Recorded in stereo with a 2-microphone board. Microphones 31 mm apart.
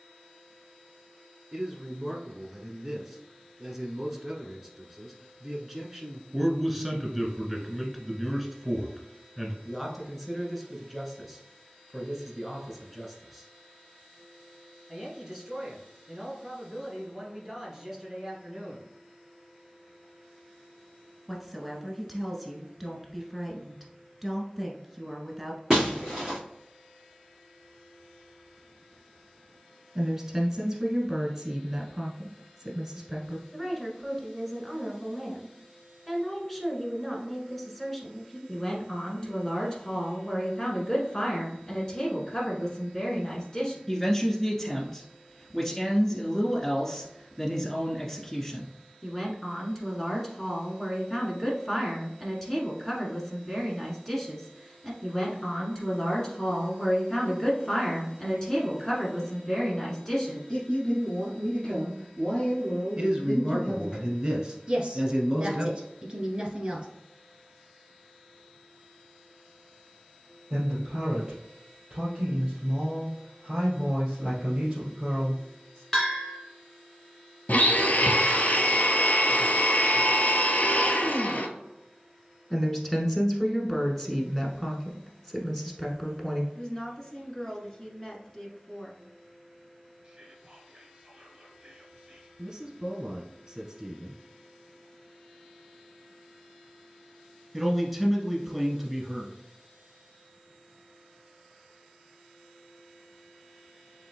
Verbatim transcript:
It is remarkable that in this, as in most other instances, the objection Word was sent of their predicament to the nearest fort, and we ought to consider this with justice, for this is the office of justice. A Yankee destroyer, in all probability the one we dodged yesterday afternoon. Whatsoever he tells you, don't be frightened. Don't think you are without... And there's ten cents for your bird seed in that pocket, said Missus Pepper. The writer quoted is an honorable man, and I am sure he would not make this assertion if he... He went on to a large hall where he found a good fire and a table covered with some very nice dishes. He ventures the attempt, which ends in little else than his own execution. He went on to a large hall where he found a good fire and a table covered with some very nice dishes. And he went on to a large hall where he found a good fire and a table covered with some very nice dishes. If you didn't want me to come, why in the world... It is remarkable that in this, yes, as in most... That's it. It can be nothing else. Then the parrot, talking in a small, high voice like a little girl, and there's ten cents for your bird seed in that pocket, said Missus Pepper, pointing. It was not the same girl that he had met the day before. Missus Beaumont, said Stephen. It only timidly claimed to be heard.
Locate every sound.
1.5 s a man speaking: 5° right (ahead or behind), 1.1 m
6.3 s a man speaking: centre (ahead or behind), 1.1 m
9.7 s a man speaking: centre (ahead or behind), 1.1 m
14.9 s a woman speaking: 5° right (ahead or behind), 1.8 m
21.3 s a woman speaking: centre (ahead or behind), 1.2 m
25.7 s breaking glass: centre (ahead or behind), 2 m
29.9 s a woman speaking: 15° right (ahead or behind), 1.0 m
33.5 s a woman speaking: 10° left (ahead or behind), 1.1 m
38.5 s a woman speaking: 20° left (ahead or behind), 1.3 m
43.9 s a man speaking: centre (ahead or behind), 1.4 m
49.0 s a woman speaking: 15° left (ahead or behind), 1.2 m
55.0 s a woman speaking: 20° left (ahead or behind), 1.3 m
60.5 s a man speaking: 20° left (ahead or behind), 1.5 m
63.0 s a man speaking: 25° right (ahead or behind), 1.3 m
64.7 s a woman speaking: 30° right (ahead or behind), 1.5 m
70.5 s a man speaking: 20° right (ahead or behind), 2 m
75.9 s a bell: 20° left (ahead or behind), 1.3 m
77.5 s a blender: 65° left (ahead or behind), 0.5 m
82.5 s a woman speaking: 15° left (ahead or behind), 1.1 m
86.5 s a woman speaking: 20° left (ahead or behind), 1.3 m
90.0 s whispering: 25° right (ahead or behind), 1.9 m
92.4 s a man speaking: 20° right (ahead or behind), 1.1 m
97.5 s a man speaking: centre (ahead or behind), 1.3 m